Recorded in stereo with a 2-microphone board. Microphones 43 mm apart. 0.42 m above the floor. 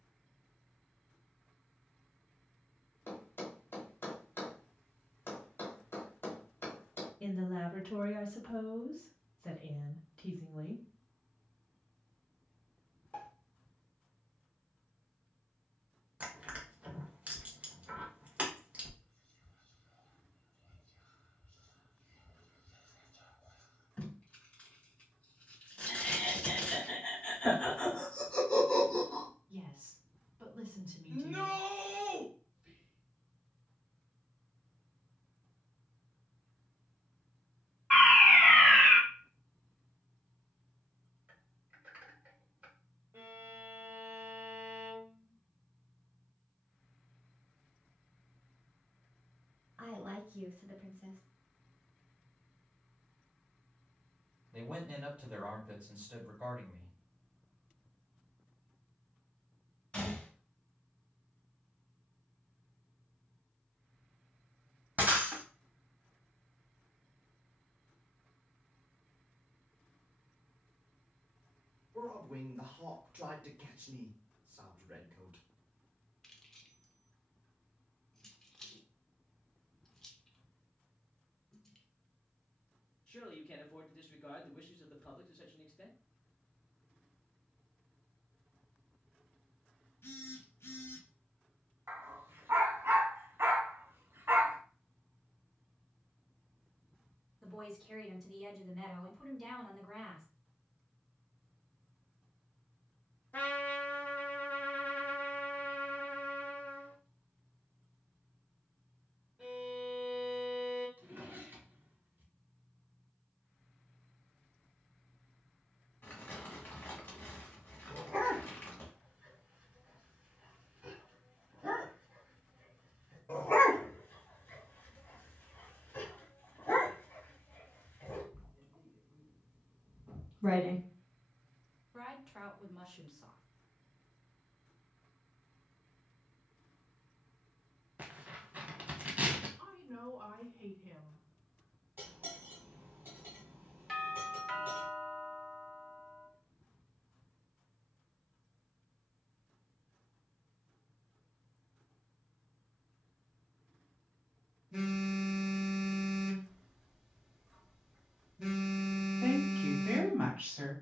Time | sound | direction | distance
3.1 | a thud | 70° left (ahead or behind) | 0.9 m
7.2 | a woman speaking | 20° left (ahead or behind) | 0.9 m
13.1 | a pop | 35° left (ahead or behind) | 1.1 m
16.2 | crushing | 35° right (ahead or behind) | 0.9 m
19.0 | whispering | 20° left (ahead or behind) | 1.5 m
24.0 | tape being pulled | 40° left (ahead or behind) | 1.4 m
25.9 | laughter | 25° left (ahead or behind) | 1.1 m
29.5 | a woman speaking | 40° right (ahead or behind) | 1.7 m
31.1 | a shout | 30° right (ahead or behind) | 1.9 m
32.5 | whispering | 20° right (ahead or behind) | 0.7 m
37.9 | a fire alarm | 10° left (ahead or behind) | 1.8 m
41.3 | typing on a keyboard | 40° right (ahead or behind) | 1.6 m
43.1 | a violin | 75° right (ahead or behind) | 0.6 m
49.8 | a woman speaking | 50° right (ahead or behind) | 1.5 m
54.5 | a man speaking | 25° right (ahead or behind) | 1.7 m
59.9 | a gunshot | 25° left (ahead or behind) | 1.4 m
65.0 | breaking glass | 45° right (ahead or behind) | 1.0 m
71.9 | a man speaking | 40° right (ahead or behind) | 1.5 m
76.2 | keys jangling | 10° left (ahead or behind) | 0.6 m
83.1 | a man speaking | 20° left (ahead or behind) | 0.9 m
90.0 | a phone buzzing | 85° left | 0.5 m
91.9 | a dog barking | 80° right | 0.6 m
97.4 | a woman speaking | 5° right (ahead or behind) | 1.3 m
103.3 | a trumpet | 50° left (ahead or behind) | 0.8 m
109.4 | a violin | 15° right (ahead or behind) | 1.1 m
111.0 | a drawer | 55° right (ahead or behind) | 1.3 m
116.0 | crumpling | 55° left (ahead or behind) | 1.2 m
117.9 | a dog barking | 35° right (ahead or behind) | 1.5 m
123.3 | a dog barking | 60° left (ahead or behind) | 0.9 m
128.3 | writing | 30° right (ahead or behind) | 2 m
131.9 | a woman speaking | 10° right (ahead or behind) | 1.0 m
138.0 | tearing paper | 40° right (ahead or behind) | 0.6 m
139.6 | a woman speaking | 45° right (ahead or behind) | 1.5 m
142.0 | cutlery clinking | 60° right (ahead or behind) | 1.5 m
143.9 | a doorbell | centre (ahead or behind) | 1.2 m
154.7 | a phone buzzing | 15° right (ahead or behind) | 0.7 m
159.2 | a woman speaking | 45° right (ahead or behind) | 1.5 m